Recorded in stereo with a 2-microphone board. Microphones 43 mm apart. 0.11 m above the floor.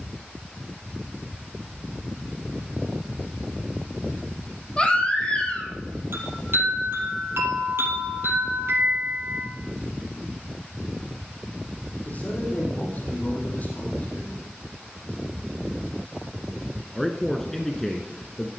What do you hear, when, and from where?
4.8 s a baby crying: 25° left (ahead or behind), 1.9 m
6.1 s a chime: 65° right (ahead or behind), 3.5 m
12.1 s a man speaking: 40° left (ahead or behind), 5.5 m
16.9 s a man speaking: 10° left (ahead or behind), 1.2 m